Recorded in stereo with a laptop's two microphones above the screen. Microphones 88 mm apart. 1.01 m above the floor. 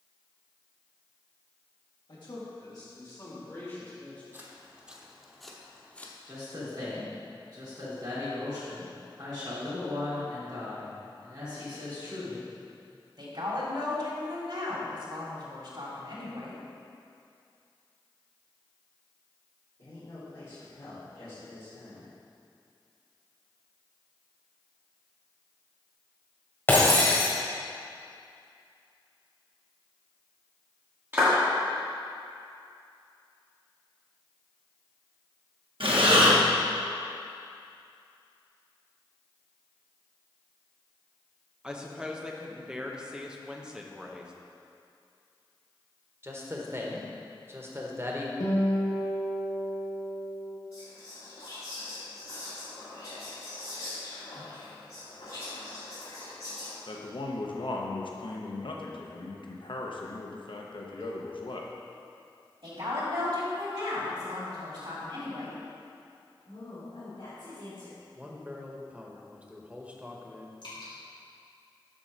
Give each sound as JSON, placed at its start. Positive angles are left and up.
{"t": 2.1, "sound": "a man speaking", "side_deg": 60, "distance_m": 1.9}
{"t": 4.3, "sound": "footsteps", "side_deg": -25, "distance_m": 1.3}
{"t": 6.3, "sound": "a man speaking", "side_deg": -45, "distance_m": 2.5}
{"t": 13.2, "sound": "a woman speaking", "side_deg": -65, "distance_m": 2.0}
{"t": 19.8, "sound": "a man speaking", "side_deg": 55, "distance_m": 2.5}
{"t": 26.7, "sound": "breaking glass", "side_deg": 20, "distance_m": 1.4}
{"t": 31.1, "sound": "a clap", "side_deg": -25, "distance_m": 1.8}
{"t": 35.8, "sound": "breathing", "side_deg": -85, "distance_m": 1.0}
{"t": 41.6, "sound": "a woman speaking", "side_deg": -10, "distance_m": 0.6}
{"t": 46.2, "sound": "a man speaking", "side_deg": -30, "distance_m": 1.2}
{"t": 48.4, "sound": "a guitar", "side_deg": 65, "distance_m": 1.6}
{"t": 50.7, "sound": "whispering", "side_deg": 80, "distance_m": 2.0}
{"t": 56.9, "sound": "a man speaking", "side_deg": 70, "distance_m": 0.8}
{"t": 61.0, "sound": "a cowbell", "side_deg": -75, "distance_m": 2.0}
{"t": 62.6, "sound": "a woman speaking", "side_deg": -80, "distance_m": 3.0}
{"t": 66.5, "sound": "a woman speaking", "side_deg": 80, "distance_m": 2.5}
{"t": 68.2, "sound": "a man speaking", "side_deg": -15, "distance_m": 1.0}
{"t": 70.6, "sound": "dripping", "side_deg": 65, "distance_m": 2.5}